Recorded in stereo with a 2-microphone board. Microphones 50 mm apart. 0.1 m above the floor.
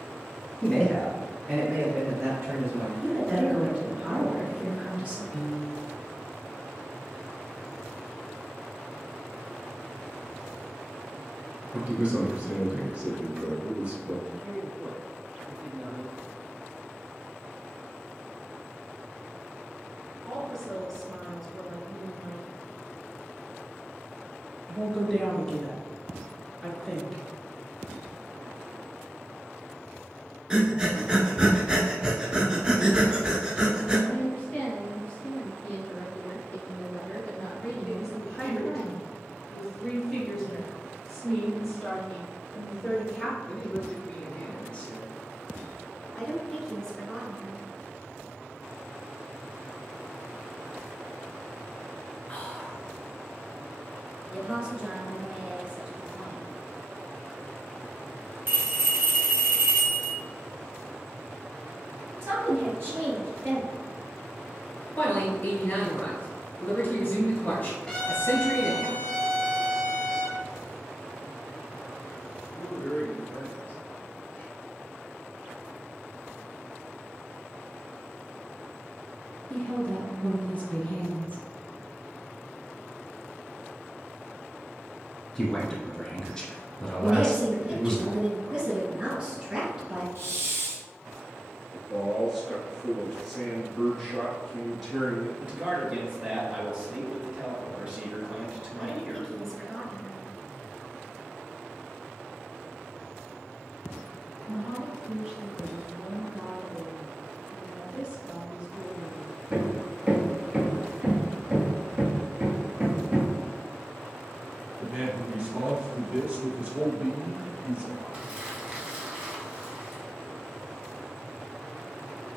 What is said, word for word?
He may have, and it may have been that that turned his mind. Yeah, but that'll go into the parlor if you're around to something. I think misunderstanding such a drug is but all Priscilla's smiles were like moonlight. I won't go down again, I think. I understand, I understand. He interrupted her, taking the letter, but not reading it. It was a pipeline with three figures in it. Sneed and Starkey, and the third captain who was with me in hands. I don't think he has forgotten her. The Apostle John never made such a complaint. Something had changed then. Finally, eighty-nine arrived. Liberty resumed its march. A century and a half. Very good friends. He held out one of his big hands. He wiped it with her handkerchief. But alas, you may have seen a picture of an inquisitive mouse trapped by... The ball stuck full of sand bird-shot between tearing it. To guard against that, I will sleep with the telephone receiver clamped to my ear. I think he has forgotten her. Muhammad finished the day with one God alone, and this God is good. The man who responds to this with his whole being is alive.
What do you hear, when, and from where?
0.6 s a man speaking: 25° left (ahead or behind), 1.6 m; by 2.9 s 55° right (ahead or behind), 3 m
3.0 s a woman speaking: 25° right (ahead or behind), 1.6 m
5.3 s a piano: 45° right (ahead or behind), 1.2 m
11.7 s a man speaking: 35° right (ahead or behind), 1.5 m
14.2 s a man speaking: 10° right (ahead or behind), 1.3 m
20.2 s a woman speaking: 5° right (ahead or behind), 1.2 m
24.7 s a woman speaking: 5° left (ahead or behind), 1.1 m
30.5 s breathing: 15° right (ahead or behind), 0.8 m
34.1 s a woman speaking: 30° left (ahead or behind), 1.9 m
37.8 s a woman speaking: centre (ahead or behind), 1.6 m
43.5 s a man speaking: 25° left (ahead or behind), 1.2 m
46.1 s a woman speaking: 15° left (ahead or behind), 1.1 m
52.3 s whispering: 30° left (ahead or behind), 1.2 m
54.3 s a woman speaking: 20° right (ahead or behind), 1.8 m
58.5 s a bell: 45° right (ahead or behind), 1.1 m
62.2 s a woman speaking: 50° right (ahead or behind), 1.6 m
65.0 s a man speaking: 30° left (ahead or behind), 1.6 m
67.9 s a trumpet: 15° left (ahead or behind), 1.3 m
72.5 s a man speaking: 35° left (ahead or behind), 1.5 m
79.5 s a woman speaking: 30° left (ahead or behind), 1.5 m
85.3 s a man speaking: 10° left (ahead or behind), 1.2 m
87.0 s a woman speaking: 20° right (ahead or behind), 1.9 m
90.2 s a hiss: 60° right (ahead or behind), 0.9 m
91.7 s a man speaking: centre (ahead or behind), 1.3 m
95.4 s a man speaking: 35° right (ahead or behind), 1.9 m
98.8 s a woman speaking: 5° left (ahead or behind), 1.1 m
104.5 s a woman speaking: 25° right (ahead or behind), 1.1 m
109.5 s hammering: 30° right (ahead or behind), 1.1 m
114.8 s a man speaking: 30° right (ahead or behind), 1.2 m
118.1 s crumpling: 30° right (ahead or behind), 1.4 m